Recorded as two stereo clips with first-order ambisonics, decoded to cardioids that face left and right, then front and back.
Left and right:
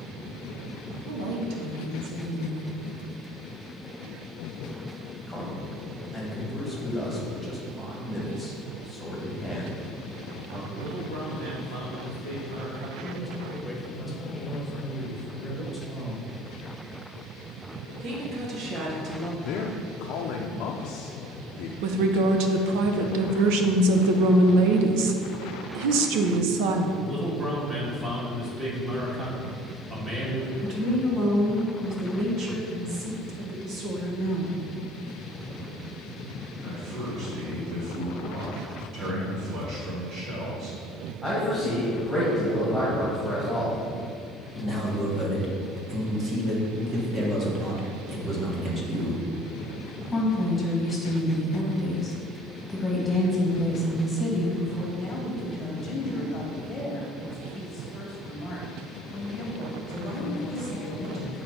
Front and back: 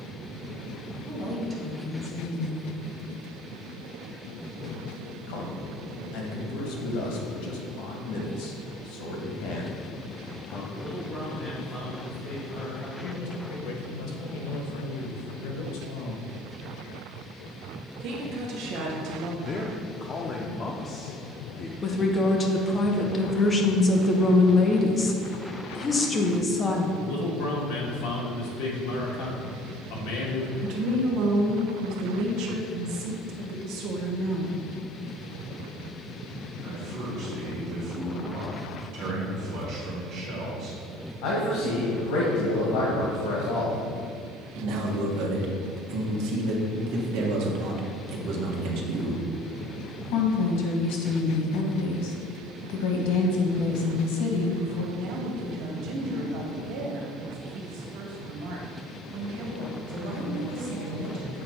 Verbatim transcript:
And converse with us for just five minutes, sword in hand. A little brown man found out if they are coming to my way, that's what I want from you. There goes home. He can cut a shot to love. They're calling monks. With regard to the private diversions of the Roman ladies, history is silent. A little brown man found in this big Americana, a man who to me alone was the nature and seat of the disorder known. At first, they eat the food raw, tearing the flesh from the shells. I foresee a great deal of hard work for us all. Now you have heard it, and you see that if there was a plot, it was not against you. One pointer used to be in Eloise, the great dancing place in the city before the Ellen turned ginger about the hair was Keith's first remark.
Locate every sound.
1.1 s a woman speaking: 105° right, 1.5 m
5.3 s a man speaking: straight ahead, 1.6 m
10.7 s a man speaking: 85° right, 1.0 m
13.0 s a man speaking: straight ahead, 1.3 m
18.0 s a woman speaking: 145° right, 1.3 m
19.4 s a man speaking: 65° left, 0.5 m
21.8 s a woman speaking: 75° right, 0.8 m
27.0 s a man speaking: 20° right, 1.7 m
30.6 s a woman speaking: 145° right, 1.1 m
36.6 s a man speaking: 135° right, 2 m
41.2 s a man speaking: straight ahead, 1.6 m
44.5 s a man speaking: 160° right, 1.4 m
50.1 s a woman speaking: 5° left, 1.5 m
54.9 s a woman speaking: 155° left, 1.5 m
59.9 s a woman speaking: 150° right, 2 m